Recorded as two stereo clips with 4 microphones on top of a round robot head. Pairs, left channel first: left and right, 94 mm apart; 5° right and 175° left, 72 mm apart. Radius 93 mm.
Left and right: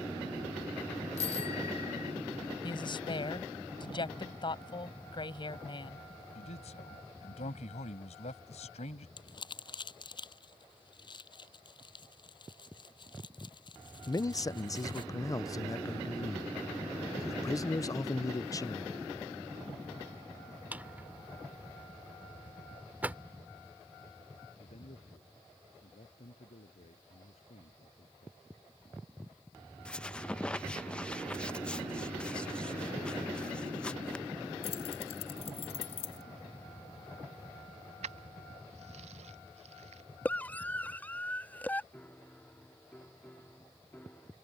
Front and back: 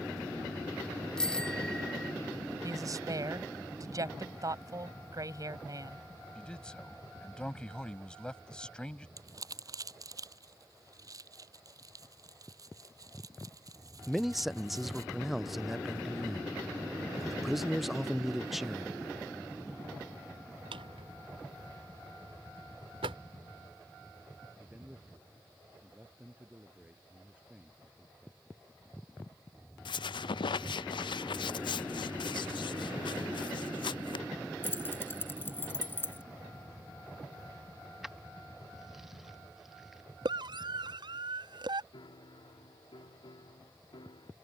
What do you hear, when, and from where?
1.2 s a bicycle bell: 75° left
2.6 s a woman speaking: 130° left
6.3 s a man speaking: 70° left
9.2 s crumpling: 130° left
14.1 s a man speaking: 85° left
20.7 s a drawer: 165° right
24.6 s a man speaking: 105° left
29.9 s a squeak: 10° left
34.6 s keys jangling: 55° left
38.0 s keys jangling: 100° right
40.2 s a scream: 160° left
41.9 s a piano: 10° left